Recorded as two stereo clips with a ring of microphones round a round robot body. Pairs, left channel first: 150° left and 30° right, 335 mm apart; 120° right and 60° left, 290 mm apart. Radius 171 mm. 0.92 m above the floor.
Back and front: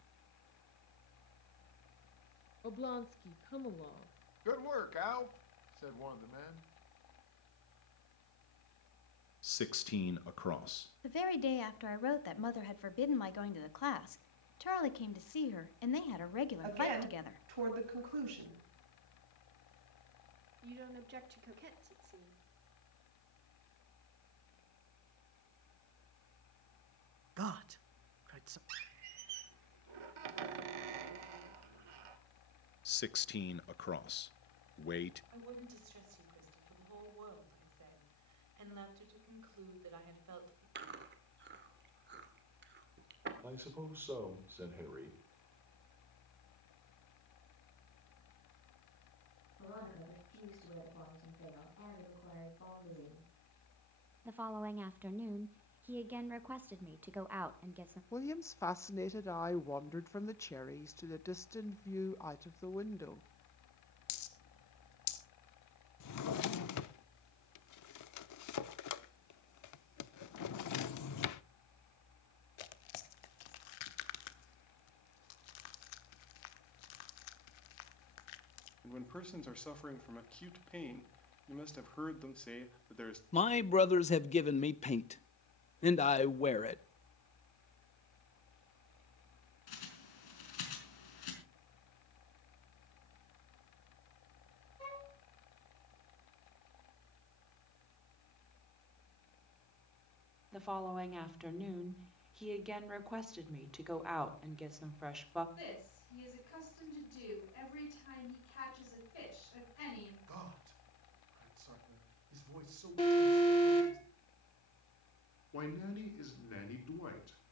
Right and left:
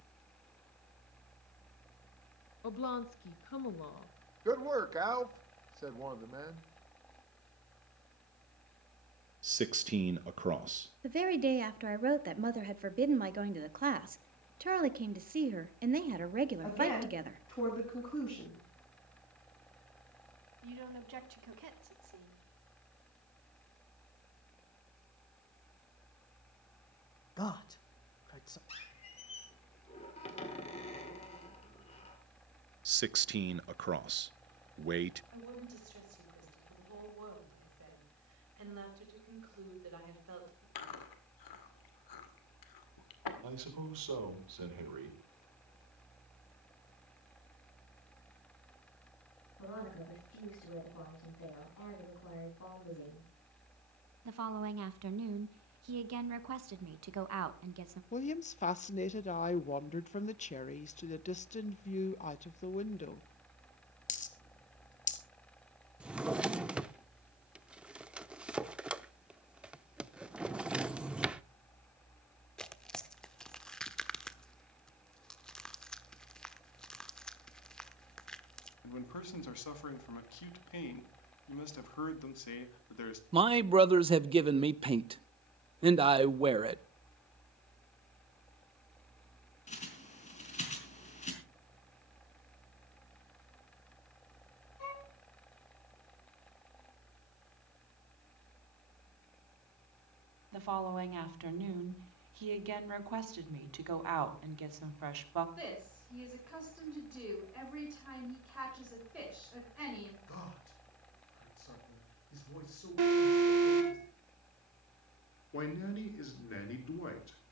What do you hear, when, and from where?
2.6 s a woman speaking: 150° right, 1.0 m
4.5 s a man speaking: 135° left, 1.6 m
9.4 s a man speaking: 120° left, 0.9 m
11.0 s a woman speaking: 120° left, 1.5 m
16.6 s a woman speaking: 45° right, 6.5 m
20.6 s a woman speaking: 30° left, 2.5 m
27.4 s a man speaking: 50° right, 0.9 m
28.7 s a squeak: 45° right, 1.6 m
32.9 s a man speaking: 100° left, 0.6 m
35.3 s a woman speaking: 10° left, 4.5 m
40.8 s chewing: 90° right, 1.9 m
43.4 s a man speaking: 55° left, 4.5 m
49.6 s a woman speaking: 155° right, 8 m
54.2 s a woman speaking: 55° left, 1.1 m
58.1 s a woman speaking: 140° right, 0.6 m
64.1 s a dropped coin: straight behind, 1.4 m
66.0 s a drawer: 145° left, 0.6 m
72.6 s tearing paper: 155° left, 1.2 m
78.8 s a man speaking: 125° right, 2 m
83.3 s a man speaking: 105° left, 0.6 m
89.7 s a bird: 175° left, 5 m
94.8 s a violin: 135° right, 10 m
100.5 s a woman speaking: 60° left, 2.5 m
105.6 s a woman speaking: 150° left, 9.5 m
110.3 s a man speaking: 65° right, 5 m
113.0 s an alarm: 75° left, 6.5 m
115.5 s a man speaking: 165° right, 3 m